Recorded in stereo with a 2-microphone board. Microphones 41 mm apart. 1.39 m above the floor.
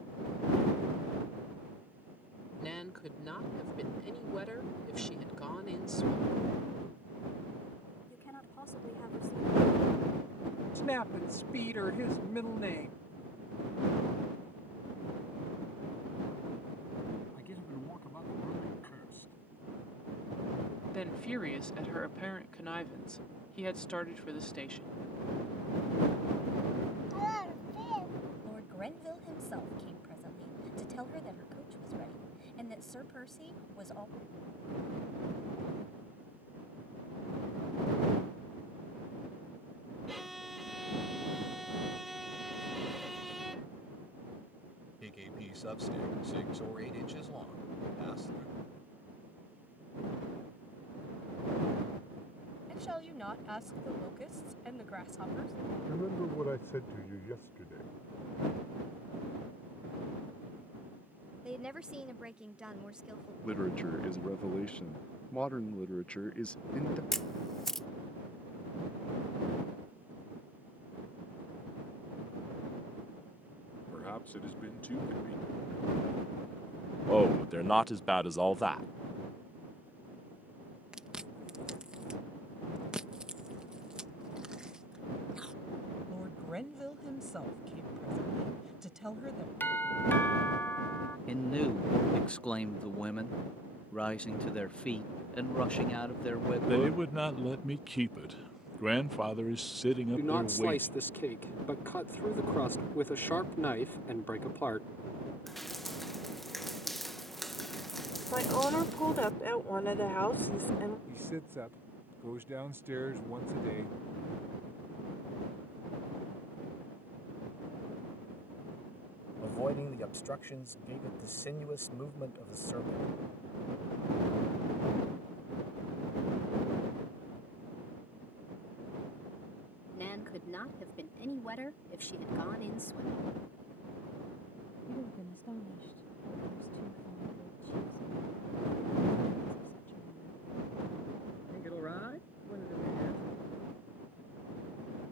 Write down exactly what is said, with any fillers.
Nan could not have been any wetter if she had gone in swimming. You cannot possibly have received. Snap and Speed are his middle name. I guess I'm going to walk about the room and curse. Then, furious at her apparent connivance, he had started for the station. Lord Grenville himself came presently to tell her that her coach was ready, and that Sir Percy was all... Pick a piece of stick, six or eight inches long, pass through. And shall you not ask the locusts and the grasshoppers? Remember what I said to you yesterday. They had never seen a breaking done more skillful. Literature is a revelation. Modern literature is in... Perhaps it has been too convenient. Oh, they're not as bad as all that. Lord Grenville himself came presently to tell her that... Inu, exclaimed the women, rising to their feet and rushing out of their web. They would not let me keep it. Grandfather is sitting up there. Do not slice this cake, but cut through the crust with a sharp knife and break apart. My owner pulled up at one of the houses and... He sits up, goes downstairs once a day. Avoiding the obstructions gave it the sinuous movement of a serpent. Nan could not have been any wetter if she had gone in swimming. You would have been astonished. I was too fond of cheese. Think it'll ride? What did it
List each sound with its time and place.
2.6 s a woman speaking: 15° left (ahead or behind)
8.1 s a woman speaking: 80° left
10.8 s a woman speaking: 85° left
17.3 s a man speaking: 60° left (ahead or behind)
20.9 s a woman speaking: 25° left (ahead or behind)
27.1 s a child speaking: centre (ahead or behind)
28.4 s a woman speaking: 10° left (ahead or behind)
40.1 s a violin: centre (ahead or behind)
45.0 s a man speaking: centre (ahead or behind)
52.7 s a woman speaking: 5° right (ahead or behind)
55.9 s a man speaking: 80° left
61.4 s a woman speaking: 25° right (ahead or behind)
63.4 s a man speaking: 25° left (ahead or behind)
67.1 s a camera shutter: 15° left (ahead or behind)
73.9 s a man speaking: 45° left (ahead or behind)
77.1 s a man speaking: 5° left (ahead or behind)
80.9 s chewing: 15° right (ahead or behind)
86.1 s a woman speaking: 10° right (ahead or behind)
89.6 s a doorbell: 65° left (ahead or behind)
91.3 s a man speaking: 30° left (ahead or behind)
96.7 s a man speaking: centre (ahead or behind)
100.2 s a man speaking: 60° left (ahead or behind)
105.5 s dripping: centre (ahead or behind)
108.3 s a woman speaking: 60° left (ahead or behind)
111.1 s a man speaking: 65° right (ahead or behind)
119.4 s a man speaking: 75° left (ahead or behind)
129.9 s a woman speaking: 60° left (ahead or behind)
134.9 s a woman speaking: 55° left (ahead or behind)
141.5 s a woman speaking: 60° left (ahead or behind)